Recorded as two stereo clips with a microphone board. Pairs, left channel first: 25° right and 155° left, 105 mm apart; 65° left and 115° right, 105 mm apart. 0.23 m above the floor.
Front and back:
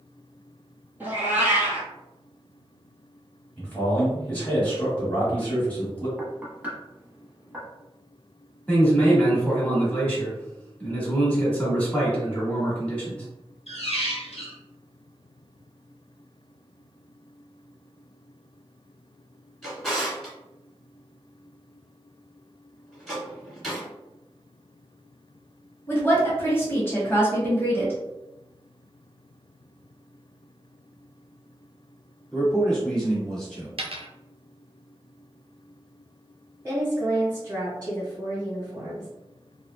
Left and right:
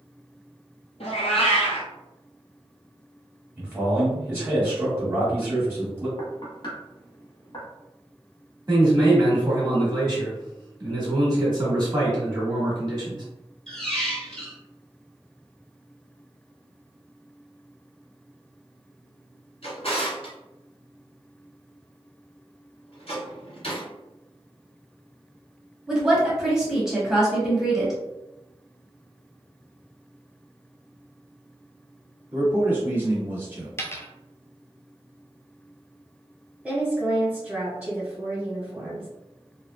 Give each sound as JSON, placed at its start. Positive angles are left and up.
{"t": 1.0, "sound": "a cat meowing", "azimuth_deg": 85, "distance_m": 0.8}
{"t": 3.6, "sound": "a man speaking", "azimuth_deg": -80, "distance_m": 1.7}
{"t": 6.2, "sound": "knocking", "azimuth_deg": 90, "distance_m": 1.0}
{"t": 8.7, "sound": "a man speaking", "azimuth_deg": -95, "distance_m": 1.2}
{"t": 13.7, "sound": "a squeak", "azimuth_deg": -20, "distance_m": 0.8}
{"t": 19.6, "sound": "a drawer", "azimuth_deg": 65, "distance_m": 1.5}
{"t": 25.9, "sound": "a woman speaking", "azimuth_deg": -35, "distance_m": 1.1}
{"t": 32.3, "sound": "a man speaking", "azimuth_deg": -100, "distance_m": 1.4}
{"t": 33.8, "sound": "a dropped coin", "azimuth_deg": 130, "distance_m": 0.5}
{"t": 36.6, "sound": "a woman speaking", "azimuth_deg": 180, "distance_m": 1.3}